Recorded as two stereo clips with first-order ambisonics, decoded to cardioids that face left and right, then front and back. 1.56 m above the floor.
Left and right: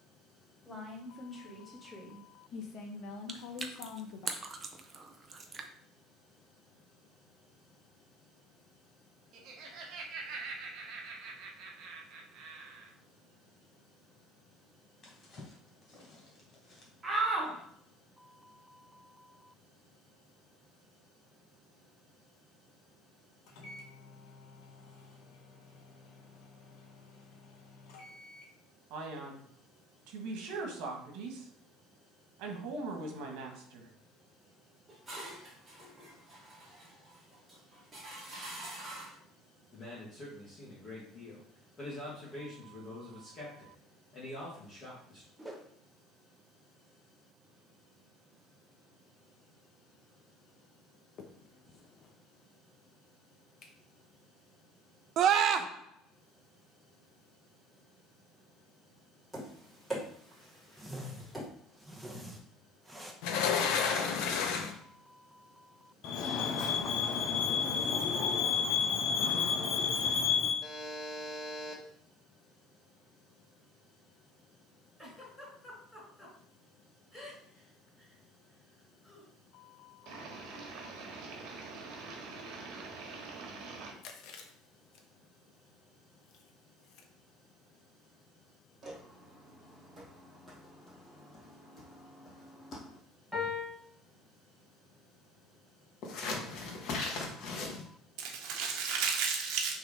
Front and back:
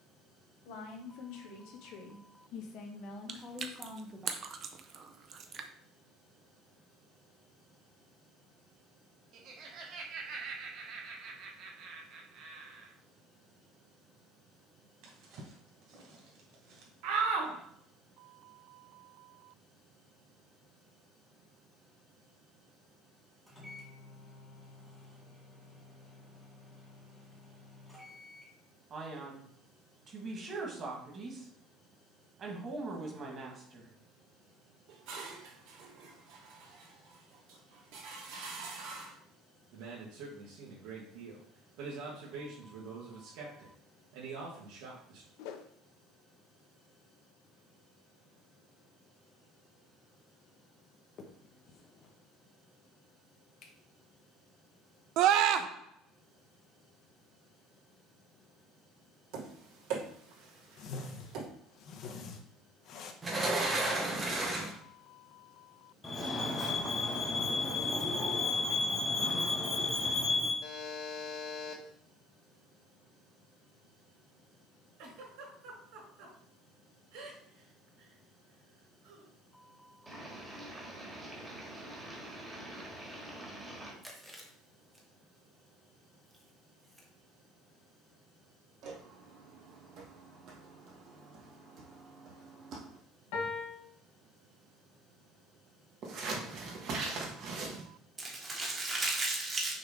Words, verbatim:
Flying from tree to tree, he sang melancholy songs about it. I am, to be sure, Socrates, and Homer was my master. The man had certainly seen a great deal, but his observations were those of a skeptic, and he often shocked the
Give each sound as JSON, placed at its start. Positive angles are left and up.
{"t": 0.7, "sound": "a woman speaking", "azimuth_deg": 10, "distance_m": 3.0}
{"t": 3.3, "sound": "chewing", "azimuth_deg": -145, "distance_m": 0.6}
{"t": 9.3, "sound": "laughter", "azimuth_deg": -130, "distance_m": 1.5}
{"t": 15.0, "sound": "a drawer", "azimuth_deg": 150, "distance_m": 2.5}
{"t": 17.0, "sound": "a shout", "azimuth_deg": -160, "distance_m": 1.6}
{"t": 23.5, "sound": "a microwave", "azimuth_deg": 95, "distance_m": 2.0}
{"t": 28.9, "sound": "a man speaking", "azimuth_deg": -120, "distance_m": 1.8}
{"t": 34.9, "sound": "dishes clattering", "azimuth_deg": -165, "distance_m": 2.0}
{"t": 39.7, "sound": "a man speaking", "azimuth_deg": 165, "distance_m": 1.9}
{"t": 45.4, "sound": "a whoosh", "azimuth_deg": -5, "distance_m": 0.8}
{"t": 51.2, "sound": "a finger snap", "azimuth_deg": 40, "distance_m": 1.0}
{"t": 55.2, "sound": "a scream", "azimuth_deg": -140, "distance_m": 0.7}
{"t": 59.3, "sound": "tapping", "azimuth_deg": -175, "distance_m": 2.5}
{"t": 60.8, "sound": "a whoosh", "azimuth_deg": -5, "distance_m": 0.8}
{"t": 63.2, "sound": "a sliding door", "azimuth_deg": 105, "distance_m": 1.0}
{"t": 66.0, "sound": "a fire alarm", "azimuth_deg": 75, "distance_m": 1.0}
{"t": 70.6, "sound": "a buzzer", "azimuth_deg": 10, "distance_m": 1.2}
{"t": 75.0, "sound": "a giggle", "azimuth_deg": 175, "distance_m": 3.5}
{"t": 80.0, "sound": "boiling", "azimuth_deg": -100, "distance_m": 1.5}
{"t": 84.0, "sound": "chewing", "azimuth_deg": 95, "distance_m": 1.0}
{"t": 88.8, "sound": "footsteps", "azimuth_deg": -155, "distance_m": 2.5}
{"t": 93.3, "sound": "a piano", "azimuth_deg": 0, "distance_m": 2.0}
{"t": 96.0, "sound": "scissors", "azimuth_deg": 130, "distance_m": 1.4}
{"t": 98.2, "sound": "crumpling", "azimuth_deg": -110, "distance_m": 1.2}